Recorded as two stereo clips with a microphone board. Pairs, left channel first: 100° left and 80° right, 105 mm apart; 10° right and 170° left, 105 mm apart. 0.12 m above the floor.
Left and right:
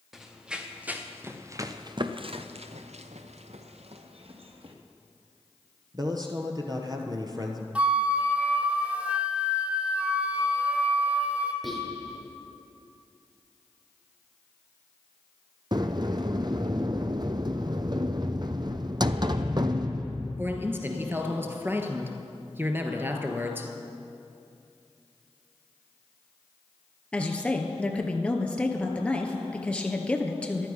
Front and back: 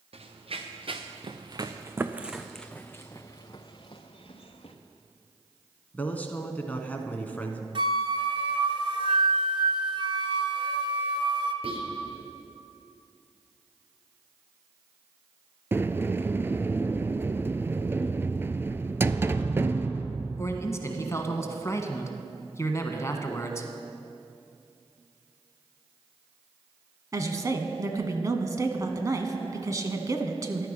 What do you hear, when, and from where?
0.1 s running footsteps: 165° right, 1.8 m; by 4.8 s 45° right, 1.9 m
5.9 s a man speaking: 80° right, 1.3 m
7.8 s a flute: 155° right, 0.9 m
11.6 s whispering: 170° right, 2.5 m
15.7 s a sliding door: 120° right, 0.6 m
20.4 s a man speaking: 35° right, 1.2 m
27.1 s a woman speaking: 170° left, 1.2 m